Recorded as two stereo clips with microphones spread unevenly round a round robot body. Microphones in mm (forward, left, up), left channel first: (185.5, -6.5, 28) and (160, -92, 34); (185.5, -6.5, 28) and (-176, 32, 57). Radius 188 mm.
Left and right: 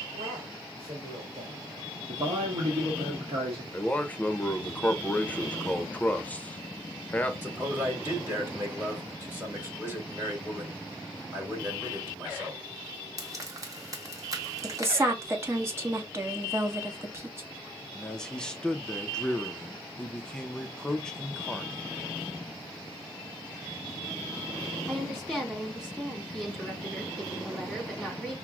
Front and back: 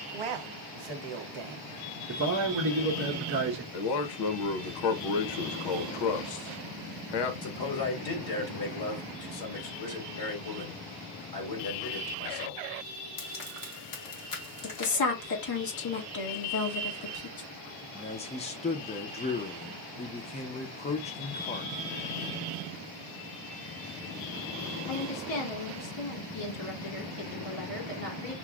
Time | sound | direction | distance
0.1 | a man speaking | 155° right | 1.0 m
2.1 | a man speaking | 135° right | 0.8 m
3.7 | a man speaking | straight ahead | 0.9 m
7.4 | a man speaking | 40° right | 2.5 m
13.2 | frying | 50° right | 1.3 m
14.6 | a woman speaking | 40° right | 1.2 m
17.9 | a man speaking | 15° left | 0.6 m
24.9 | a woman speaking | 20° right | 2.5 m